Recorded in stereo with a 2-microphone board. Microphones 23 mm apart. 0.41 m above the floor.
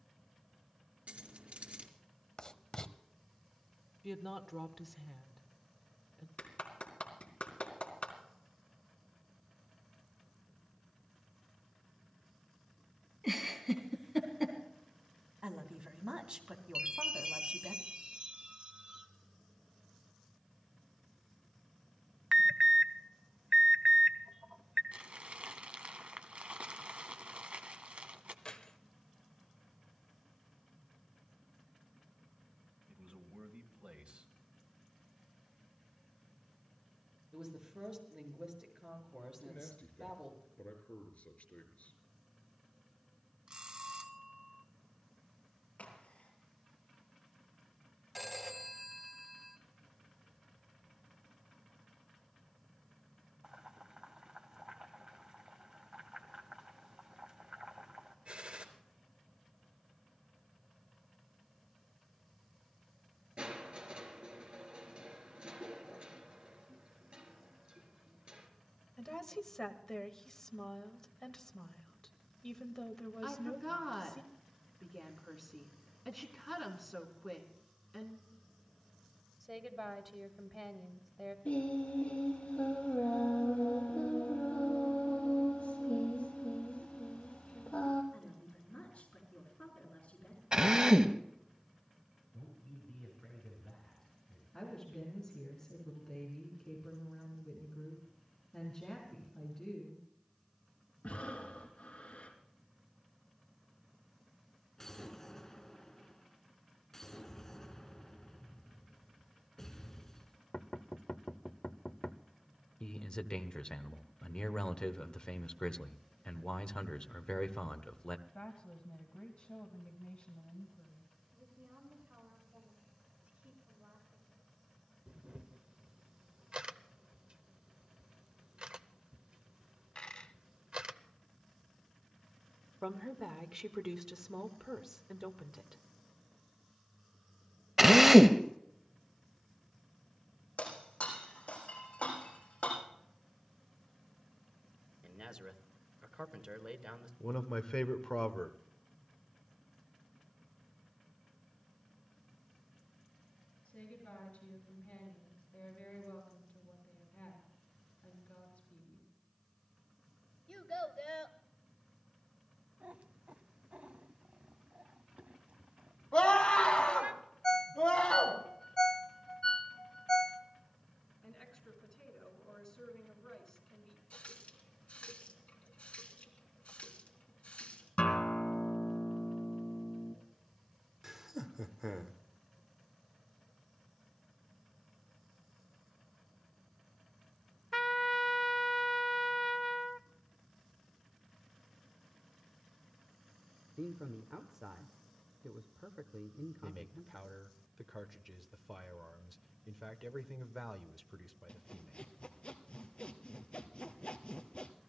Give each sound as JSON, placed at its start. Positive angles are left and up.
{"t": 1.1, "sound": "keys jangling", "side_deg": -75, "distance_m": 4.0}
{"t": 2.4, "sound": "writing", "side_deg": 35, "distance_m": 0.9}
{"t": 4.0, "sound": "a woman speaking", "side_deg": 0, "distance_m": 1.3}
{"t": 6.4, "sound": "a clap", "side_deg": 60, "distance_m": 4.0}
{"t": 13.2, "sound": "a giggle", "side_deg": -10, "distance_m": 2.5}
{"t": 15.4, "sound": "a woman speaking", "side_deg": -50, "distance_m": 3.0}
{"t": 16.8, "sound": "a chime", "side_deg": -50, "distance_m": 2.0}
{"t": 22.3, "sound": "an alarm", "side_deg": -20, "distance_m": 0.8}
{"t": 24.9, "sound": "crumpling", "side_deg": -70, "distance_m": 1.2}
{"t": 28.4, "sound": "keys jangling", "side_deg": 40, "distance_m": 1.2}
{"t": 32.9, "sound": "a man speaking", "side_deg": -55, "distance_m": 2.0}
{"t": 37.3, "sound": "a woman speaking", "side_deg": -30, "distance_m": 6.0}
{"t": 39.3, "sound": "a man speaking", "side_deg": 80, "distance_m": 5.5}
{"t": 43.5, "sound": "a bell", "side_deg": -35, "distance_m": 0.7}
{"t": 45.8, "sound": "a crack", "side_deg": 65, "distance_m": 8.5}
{"t": 48.1, "sound": "a phone ringing", "side_deg": -10, "distance_m": 2.0}
{"t": 53.4, "sound": "boiling", "side_deg": -40, "distance_m": 2.0}
{"t": 58.2, "sound": "a gunshot", "side_deg": -60, "distance_m": 3.0}
{"t": 63.4, "sound": "crushing", "side_deg": -55, "distance_m": 4.0}
{"t": 69.0, "sound": "a woman speaking", "side_deg": 20, "distance_m": 1.7}
{"t": 73.2, "sound": "a woman speaking", "side_deg": -5, "distance_m": 4.0}
{"t": 79.4, "sound": "a woman speaking", "side_deg": -5, "distance_m": 1.8}
{"t": 81.5, "sound": "singing", "side_deg": 70, "distance_m": 5.5}
{"t": 88.1, "sound": "a woman speaking", "side_deg": 70, "distance_m": 5.5}
{"t": 90.5, "sound": "a drill", "side_deg": -35, "distance_m": 1.2}
{"t": 92.3, "sound": "a man speaking", "side_deg": 20, "distance_m": 6.0}
{"t": 94.5, "sound": "a woman speaking", "side_deg": 20, "distance_m": 5.0}
{"t": 101.0, "sound": "breathing", "side_deg": 70, "distance_m": 4.5}
{"t": 104.8, "sound": "an explosion", "side_deg": 15, "distance_m": 1.7}
{"t": 110.5, "sound": "knocking", "side_deg": 45, "distance_m": 0.7}
{"t": 112.8, "sound": "a man speaking", "side_deg": 40, "distance_m": 0.9}
{"t": 118.3, "sound": "a woman speaking", "side_deg": 65, "distance_m": 2.0}
{"t": 121.3, "sound": "a woman speaking", "side_deg": -80, "distance_m": 9.0}
{"t": 125.1, "sound": "a camera shutter", "side_deg": -45, "distance_m": 0.8}
{"t": 129.9, "sound": "a dropped coin", "side_deg": 50, "distance_m": 0.8}
{"t": 132.8, "sound": "a woman speaking", "side_deg": -25, "distance_m": 1.3}
{"t": 137.8, "sound": "a drill", "side_deg": -15, "distance_m": 1.0}
{"t": 140.6, "sound": "breaking glass", "side_deg": 65, "distance_m": 9.0}
{"t": 145.0, "sound": "a man speaking", "side_deg": -35, "distance_m": 1.5}
{"t": 147.2, "sound": "a man speaking", "side_deg": 35, "distance_m": 0.9}
{"t": 153.7, "sound": "a woman speaking", "side_deg": 70, "distance_m": 7.0}
{"t": 160.5, "sound": "a child speaking", "side_deg": 35, "distance_m": 1.7}
{"t": 162.8, "sound": "a cat meowing", "side_deg": -80, "distance_m": 0.9}
{"t": 166.1, "sound": "a scream", "side_deg": 45, "distance_m": 4.0}
{"t": 167.4, "sound": "a ringtone", "side_deg": 25, "distance_m": 1.2}
{"t": 171.2, "sound": "a woman speaking", "side_deg": 20, "distance_m": 5.0}
{"t": 174.1, "sound": "a running tap", "side_deg": 75, "distance_m": 3.5}
{"t": 178.0, "sound": "a guitar", "side_deg": 65, "distance_m": 3.0}
{"t": 181.0, "sound": "laughter", "side_deg": -20, "distance_m": 0.9}
{"t": 187.7, "sound": "a trumpet", "side_deg": 10, "distance_m": 0.5}
{"t": 193.8, "sound": "a man speaking", "side_deg": -30, "distance_m": 0.9}
{"t": 196.6, "sound": "a man speaking", "side_deg": -5, "distance_m": 1.0}
{"t": 201.5, "sound": "sawing", "side_deg": 50, "distance_m": 1.5}